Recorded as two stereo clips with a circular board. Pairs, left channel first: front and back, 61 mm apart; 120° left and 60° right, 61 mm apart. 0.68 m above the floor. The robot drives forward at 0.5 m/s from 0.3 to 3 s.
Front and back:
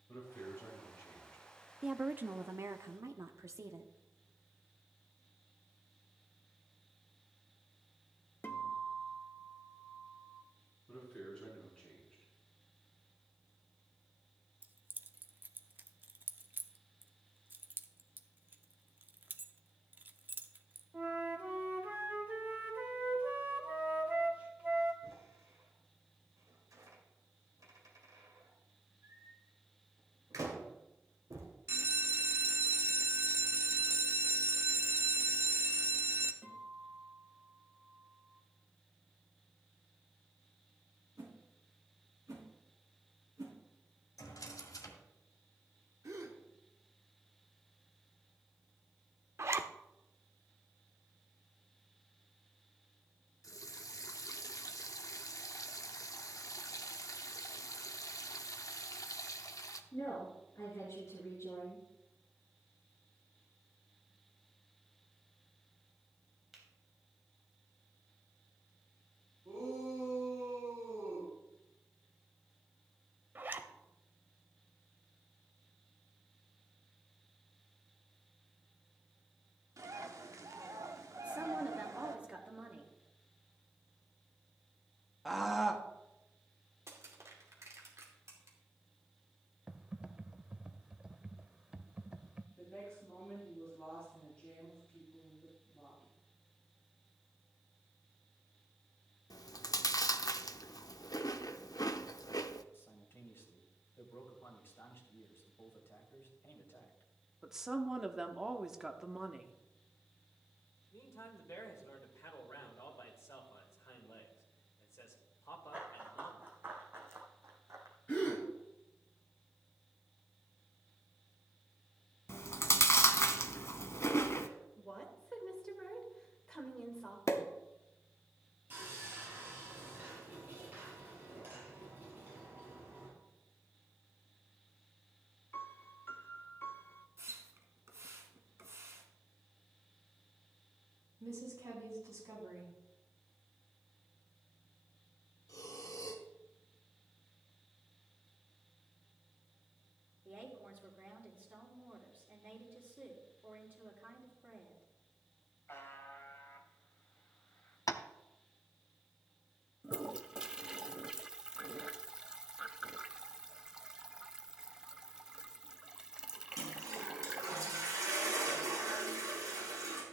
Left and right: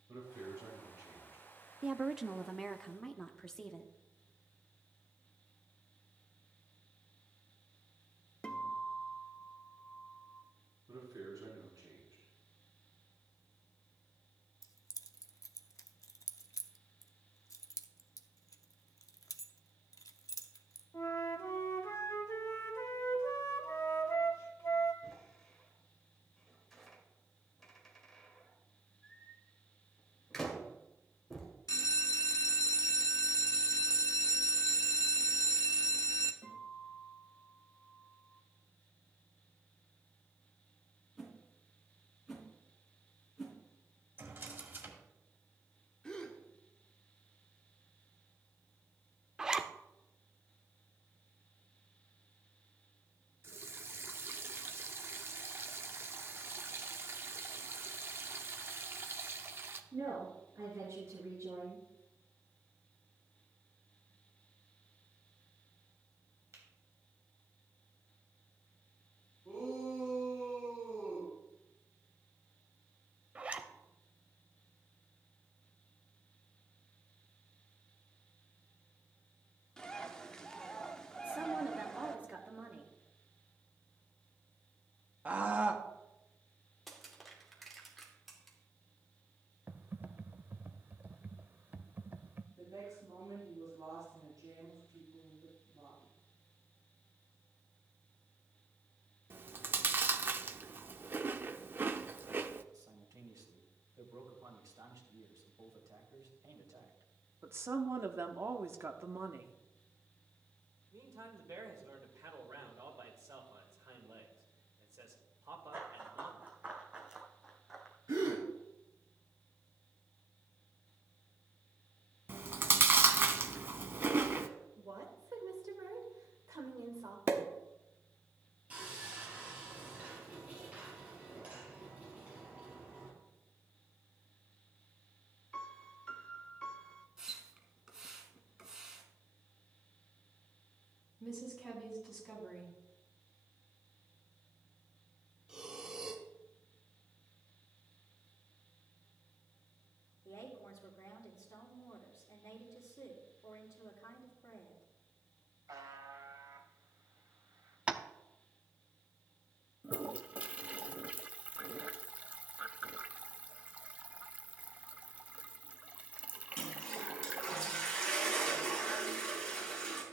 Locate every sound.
0.1 s a man speaking: 40° right, 3.5 m; by 1.5 s 50° right, 3 m
1.8 s a woman speaking: 115° right, 0.5 m; by 3.9 s 160° right, 0.8 m
8.4 s a guitar: 50° left, 1.1 m
10.9 s a man speaking: 70° right, 6.5 m
14.6 s keys jangling: 125° left, 0.7 m
20.9 s a flute: 125° left, 1.5 m
25.0 s a door slam: 155° right, 2.5 m
31.7 s a bell: 140° left, 0.7 m
36.4 s a guitar: 95° right, 3 m
41.2 s a whoosh: 145° right, 3.5 m
44.2 s a drawer: 10° right, 2 m
46.0 s a gasp: 165° right, 1.4 m
49.4 s a zipper: 140° right, 0.6 m
53.4 s a running tap: 15° right, 0.8 m
59.9 s a woman speaking: 30° right, 4.5 m
66.5 s a finger snap: 90° right, 3.5 m
69.5 s a shout: 135° right, 6.5 m
73.3 s a zipper: 125° right, 0.7 m
79.8 s a bird: 160° right, 1.0 m
81.2 s a woman speaking: 115° right, 1.6 m
85.2 s a scream: 85° right, 1.1 m
86.9 s crushing: 150° right, 2.5 m
89.7 s typing on a keyboard: 105° right, 0.5 m
92.6 s a woman speaking: 70° right, 5 m
99.3 s chewing: 5° right, 0.5 m
102.7 s a man speaking: 50° right, 3 m
107.4 s a woman speaking: 100° right, 0.9 m
110.9 s a man speaking: 35° right, 2.5 m
115.7 s running footsteps: 110° right, 2.5 m; by 118.0 s 150° right, 2 m
118.1 s a gasp: 65° right, 3.5 m
122.3 s chewing: 20° right, 0.8 m
124.8 s a woman speaking: 75° right, 2 m
127.3 s a pop: 20° right, 0.9 m
128.7 s sawing: 125° right, 6 m
135.5 s a piano: 50° left, 0.7 m
137.2 s a splash: 140° right, 1.7 m
141.2 s a woman speaking: 145° right, 6.5 m
145.5 s breathing: 15° left, 1.6 m
150.2 s a woman speaking: 120° left, 2 m
155.7 s a buzzer: 50° right, 1.3 m
157.9 s tapping: 10° left, 0.6 m
159.8 s a toilet flushing: 110° right, 0.5 m
166.6 s a toilet flushing: 160° right, 4 m